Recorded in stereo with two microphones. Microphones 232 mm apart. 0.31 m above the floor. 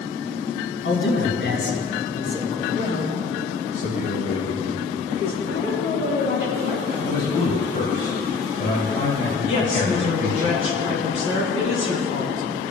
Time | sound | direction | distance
0.8 | a man speaking | 60° left (ahead or behind) | 2.5 m
2.7 | a man speaking | 50° left (ahead or behind) | 3 m
5.4 | a woman speaking | 60° left (ahead or behind) | 4 m
7.0 | a man speaking | 40° left (ahead or behind) | 2 m
9.5 | a woman speaking | 60° left (ahead or behind) | 2.5 m